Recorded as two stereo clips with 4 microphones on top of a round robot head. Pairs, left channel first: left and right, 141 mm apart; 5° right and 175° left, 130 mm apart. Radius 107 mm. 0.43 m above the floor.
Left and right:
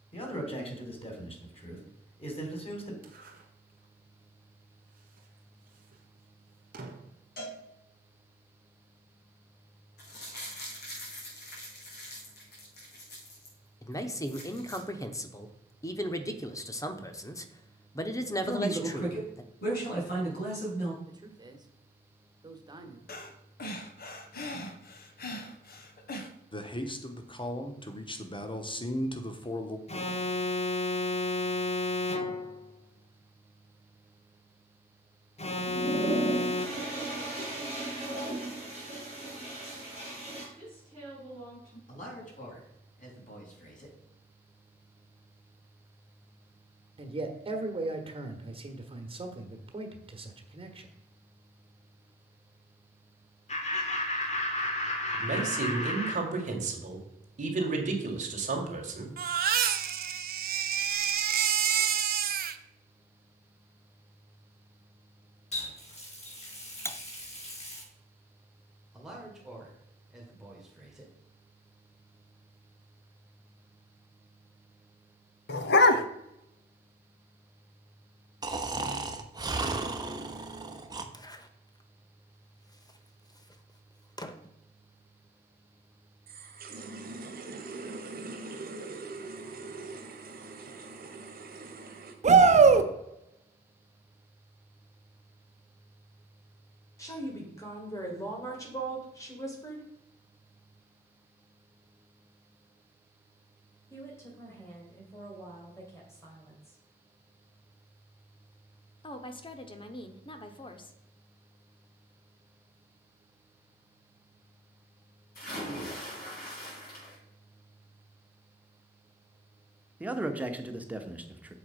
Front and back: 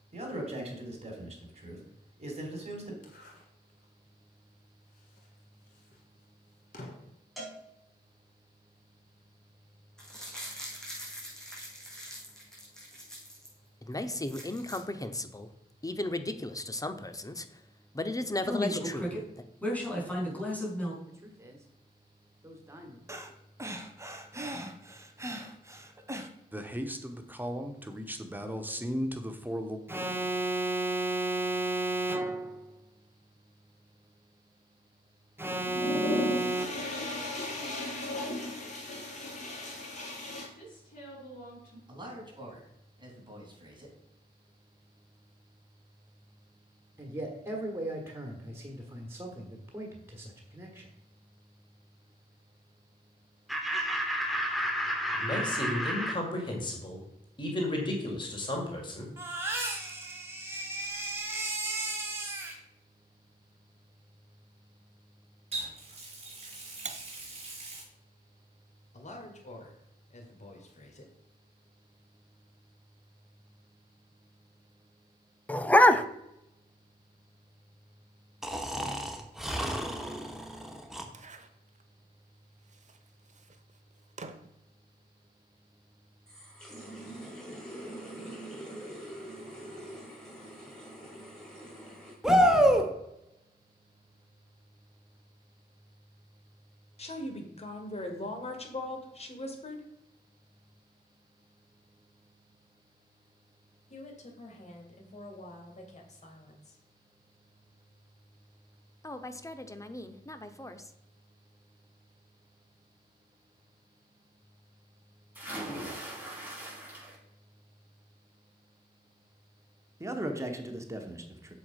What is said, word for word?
The other objection to this definition of truth is that it assumes that it may seem incomprehensible, even ridiculous to some persons, but it is nevertheless true. Cricket, where shall I find a glass of milk? The truth is, those diamonds. The haste of the column to reach the battle seemed to the four local. This tale belonged to a large order, as the boys phrase it. And yet, every way I turned, I seemed to find something that pointed to such a connection. It may seem incomprehensible, even ridiculous to some person. A large order, as the boys phrase it. Shall you be gone very long, Archibald? She whispered. Hewitt took her hand, and for a while they kept silence. Oh, by stratagem, I mean, not by force. The other objection to this definition of truth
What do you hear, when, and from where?
0.1 s a man speaking: 135° left, 3 m
3.0 s a zipper: 50° right, 1.5 m
7.4 s a cowbell: 85° left, 5 m
10.0 s crumpling: 80° left, 4.5 m
13.8 s a man speaking: 40° left, 0.9 m
18.4 s a man speaking: 75° left, 4 m
21.1 s a man speaking: 130° right, 1.6 m
23.1 s breathing: 105° left, 1.1 m
26.5 s a man speaking: 110° left, 1.1 m
29.9 s an alarm: 105° left, 1.0 m
35.7 s a toilet flushing: 30° left, 3.5 m
40.5 s a woman speaking: 20° left, 5.5 m
41.9 s a man speaking: 120° left, 3.5 m
47.0 s a man speaking: 120° right, 1.4 m
53.5 s laughter: 85° left, 1.1 m
55.1 s a man speaking: 60° right, 2.0 m
59.2 s a baby crying: 110° right, 0.8 m
65.5 s a running tap: 135° left, 4.5 m
66.8 s cutlery clinking: 160° left, 0.7 m
68.9 s a man speaking: 5° right, 1.9 m
75.5 s a dog barking: 75° left, 0.6 m
78.4 s snoring: 100° right, 1.1 m
81.1 s a zipper: 150° left, 0.9 m
86.3 s a running tap: 90° right, 1.6 m
92.2 s a shout: 100° right, 1.0 m
97.0 s a woman speaking: 25° left, 2 m
103.9 s a woman speaking: 15° left, 2.5 m
109.0 s a woman speaking: 55° left, 1.0 m
115.3 s a splash: 95° left, 5.5 m
120.0 s a man speaking: 155° right, 1.1 m